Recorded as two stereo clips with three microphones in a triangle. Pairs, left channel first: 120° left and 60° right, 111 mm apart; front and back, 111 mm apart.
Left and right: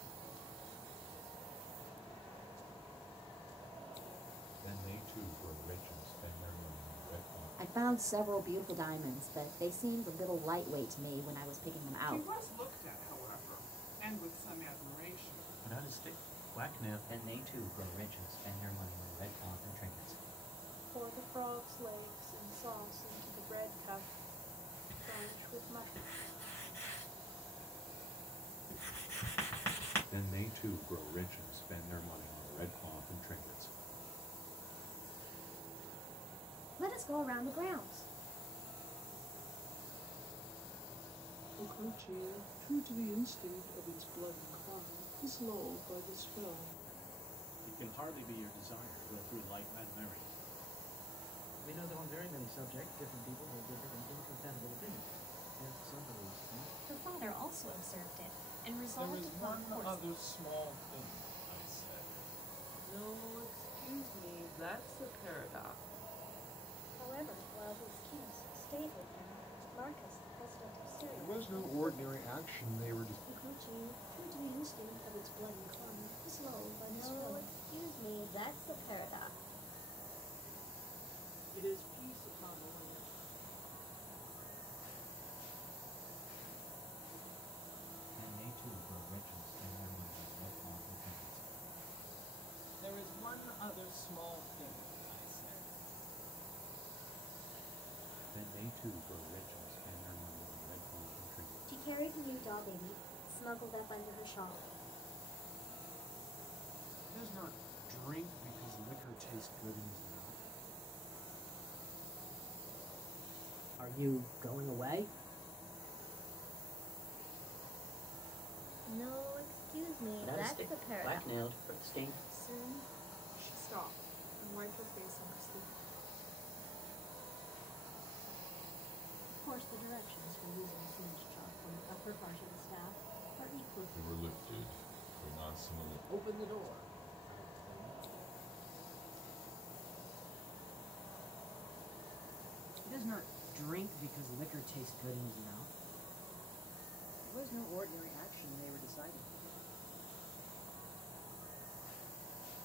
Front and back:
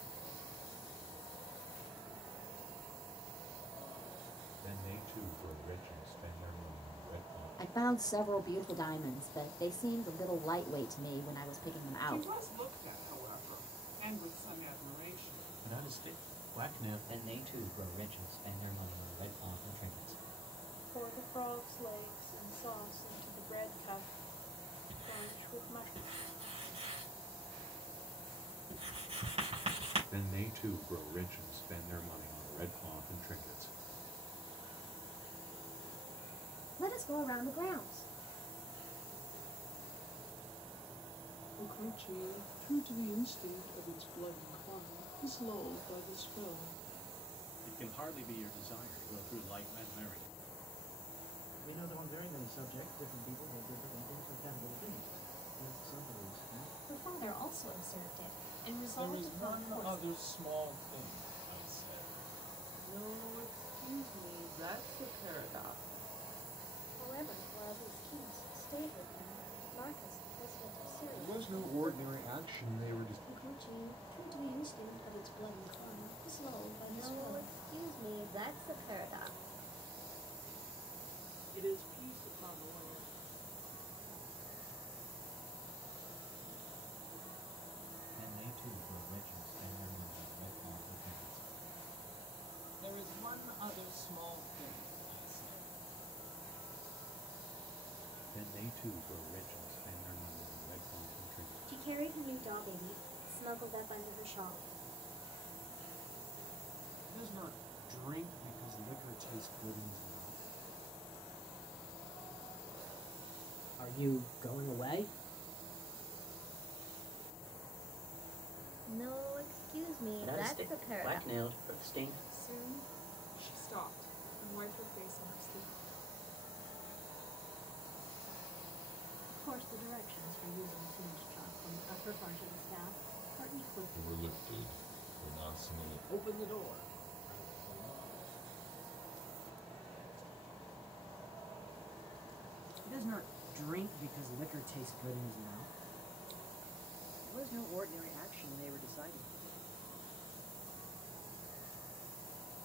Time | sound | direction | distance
4.6 | a man speaking | 165° left | 2.0 m
7.6 | a woman speaking | 20° right | 0.8 m
12.1 | a woman speaking | 160° left | 4 m
15.6 | a man speaking | 170° right | 1.7 m
17.1 | a man speaking | 175° left | 3.5 m
20.9 | a woman speaking | 15° right | 1.0 m
24.9 | writing | 175° right | 3.5 m
30.1 | a man speaking | 150° left | 1.3 m
36.8 | a woman speaking | 25° left | 0.9 m
41.6 | a woman speaking | straight ahead | 1.5 m
47.6 | a man speaking | 75° left | 1.2 m
51.6 | a man speaking | 25° left | 2.0 m
56.9 | a woman speaking | 35° left | 2 m
59.0 | a man speaking | 165° left | 3.5 m
62.8 | a woman speaking | 150° right | 1.2 m
67.0 | a woman speaking | 40° left | 2 m
71.2 | a man speaking | 170° right | 1.5 m
73.3 | a woman speaking | 15° right | 1.3 m
76.8 | a woman speaking | 145° left | 1.2 m
81.5 | a woman speaking | 155° left | 1.2 m
88.2 | a man speaking | 170° right | 4 m
92.8 | a man speaking | 160° left | 3.5 m
98.3 | a man speaking | 30° right | 0.8 m
101.7 | a woman speaking | 160° left | 1.4 m
107.1 | a man speaking | 155° right | 1.4 m
113.8 | a man speaking | 10° right | 0.8 m
118.9 | a woman speaking | 115° right | 0.7 m
120.2 | a man speaking | 155° left | 2 m
122.3 | a woman speaking | straight ahead | 1.2 m
129.3 | a woman speaking | 115° left | 1.6 m
133.9 | a man speaking | 170° left | 4 m
136.1 | a man speaking | 30° right | 1.1 m
142.8 | a man speaking | 130° right | 1.2 m
147.2 | a man speaking | 125° left | 0.7 m